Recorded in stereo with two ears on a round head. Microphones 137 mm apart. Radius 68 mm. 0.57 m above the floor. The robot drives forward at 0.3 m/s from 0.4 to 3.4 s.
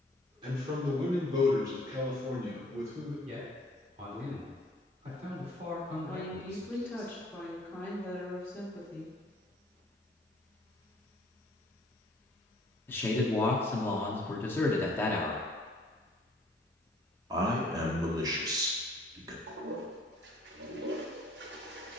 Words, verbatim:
And from the women voters of California with whom Yet, oddly enough, I found a far I am unlikelier deeply sympathies. touched by your kind letter of sympathy. The shaded walks and lawns were deserted at that hour. I am malicious because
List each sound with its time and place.
0.4 s a man speaking: 30° right (ahead or behind), 1.6 m; by 3.1 s 20° right (ahead or behind), 2 m
3.2 s a man speaking: 40° right (ahead or behind), 1.6 m
6.1 s a woman speaking: 15° left (ahead or behind), 1.2 m
12.9 s a man speaking: 15° left (ahead or behind), 0.7 m
17.3 s a man speaking: 25° right (ahead or behind), 0.6 m
19.5 s a toilet flushing: 80° right, 0.6 m